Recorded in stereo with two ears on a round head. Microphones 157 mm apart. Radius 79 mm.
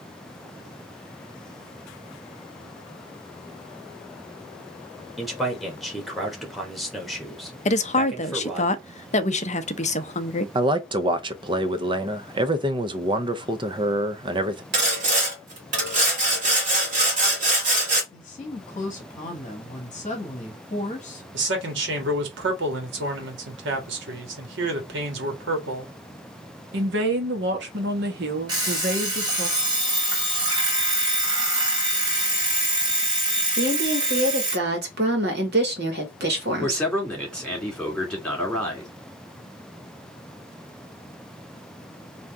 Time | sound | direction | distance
5.2 | a man speaking | centre (ahead or behind) | 1.4 m
7.7 | a woman speaking | 40° left (ahead or behind) | 0.5 m
10.6 | a man speaking | 25° right (ahead or behind) | 0.5 m
14.7 | sawing | 45° right (ahead or behind) | 1.9 m
18.1 | a woman speaking | 25° left (ahead or behind) | 1.1 m
21.3 | a man speaking | 65° right (ahead or behind) | 1.6 m
26.7 | a woman speaking | 60° right (ahead or behind) | 1.3 m
28.5 | an alarm clock | 25° right (ahead or behind) | 1.8 m
33.6 | a woman speaking | 60° right (ahead or behind) | 1.6 m
36.6 | a man speaking | 5° left (ahead or behind) | 2.0 m